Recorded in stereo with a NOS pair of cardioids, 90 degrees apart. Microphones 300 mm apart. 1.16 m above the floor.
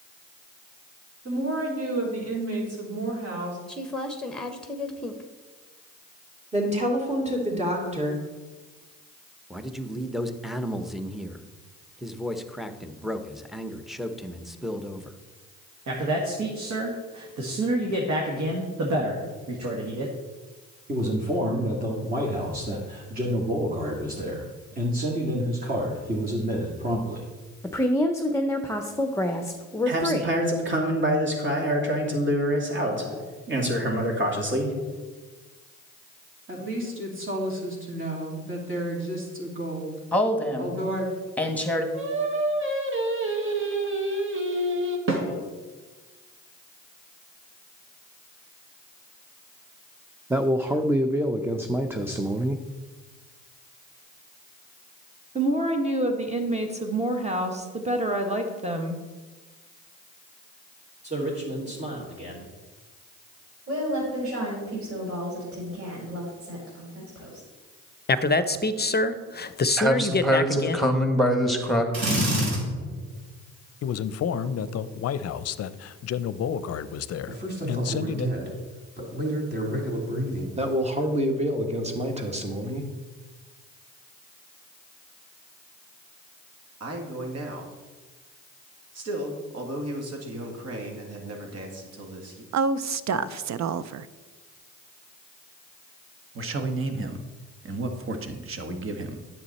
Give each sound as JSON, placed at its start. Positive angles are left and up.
{"t": 1.2, "sound": "a woman speaking", "azimuth_deg": -55, "distance_m": 3.5}
{"t": 3.7, "sound": "a woman speaking", "azimuth_deg": 0, "distance_m": 1.1}
{"t": 6.5, "sound": "a woman speaking", "azimuth_deg": -20, "distance_m": 2.5}
{"t": 9.5, "sound": "a man speaking", "azimuth_deg": 0, "distance_m": 0.9}
{"t": 15.9, "sound": "a man speaking", "azimuth_deg": -70, "distance_m": 1.8}
{"t": 20.9, "sound": "a man speaking", "azimuth_deg": -30, "distance_m": 1.9}
{"t": 27.6, "sound": "a woman speaking", "azimuth_deg": 10, "distance_m": 0.7}
{"t": 29.9, "sound": "a man speaking", "azimuth_deg": -40, "distance_m": 3.0}
{"t": 36.5, "sound": "a woman speaking", "azimuth_deg": -45, "distance_m": 3.5}
{"t": 40.1, "sound": "a woman speaking", "azimuth_deg": 5, "distance_m": 1.8}
{"t": 41.9, "sound": "singing", "azimuth_deg": -45, "distance_m": 1.6}
{"t": 45.1, "sound": "a snare drum", "azimuth_deg": -50, "distance_m": 3.5}
{"t": 50.3, "sound": "a man speaking", "azimuth_deg": -10, "distance_m": 0.6}
{"t": 55.4, "sound": "a woman speaking", "azimuth_deg": -20, "distance_m": 1.6}
{"t": 61.0, "sound": "a man speaking", "azimuth_deg": -35, "distance_m": 3.0}
{"t": 63.7, "sound": "a woman speaking", "azimuth_deg": -55, "distance_m": 4.5}
{"t": 68.1, "sound": "a man speaking", "azimuth_deg": 35, "distance_m": 0.6}
{"t": 69.8, "sound": "a man speaking", "azimuth_deg": 0, "distance_m": 1.7}
{"t": 71.9, "sound": "a drill", "azimuth_deg": -65, "distance_m": 4.0}
{"t": 73.8, "sound": "a man speaking", "azimuth_deg": 55, "distance_m": 0.6}
{"t": 77.3, "sound": "a man speaking", "azimuth_deg": -35, "distance_m": 3.5}
{"t": 80.6, "sound": "a man speaking", "azimuth_deg": -20, "distance_m": 1.7}
{"t": 86.8, "sound": "a man speaking", "azimuth_deg": -55, "distance_m": 2.5}
{"t": 92.5, "sound": "a woman speaking", "azimuth_deg": -65, "distance_m": 0.5}
{"t": 96.3, "sound": "a man speaking", "azimuth_deg": -45, "distance_m": 1.3}